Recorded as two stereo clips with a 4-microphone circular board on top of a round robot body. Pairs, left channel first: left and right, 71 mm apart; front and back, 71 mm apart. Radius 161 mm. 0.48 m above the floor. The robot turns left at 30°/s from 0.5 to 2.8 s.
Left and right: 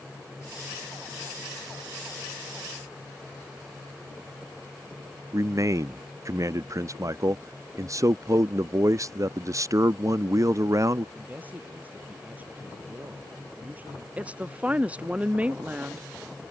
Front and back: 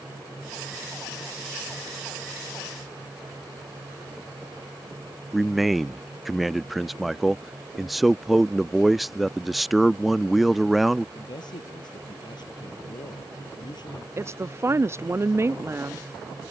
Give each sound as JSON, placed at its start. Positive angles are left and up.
{"t": 5.3, "sound": "a man speaking", "azimuth_deg": -90}
{"t": 11.2, "sound": "a man speaking", "azimuth_deg": -20}
{"t": 14.2, "sound": "a woman speaking", "azimuth_deg": -150}